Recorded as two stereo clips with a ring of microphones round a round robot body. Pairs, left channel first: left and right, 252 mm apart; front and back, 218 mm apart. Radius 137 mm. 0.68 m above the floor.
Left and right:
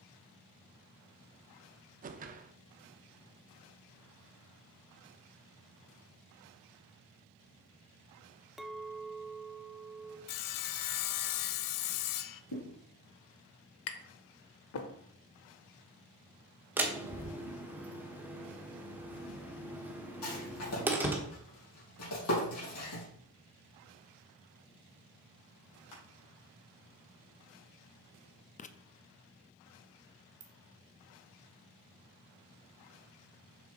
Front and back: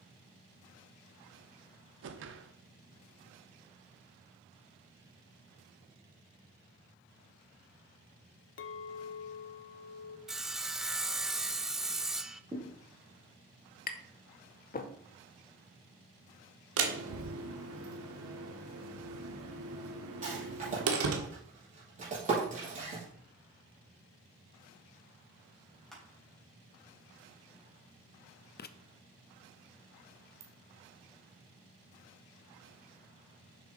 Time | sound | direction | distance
2.0 | a whoosh | 145° right | 0.8 m
8.6 | a clink | straight ahead | 0.6 m
10.3 | sawing | 90° left | 0.5 m
12.5 | a thud | 110° left | 2 m
13.9 | tapping | 50° left | 0.9 m
16.8 | a door slam | 170° right | 1.4 m
20.2 | a rattle | 125° left | 4.5 m
25.9 | crushing | 90° left | 3.5 m
28.6 | writing | 35° left | 0.5 m
30.4 | a ringtone | 155° right | 1.7 m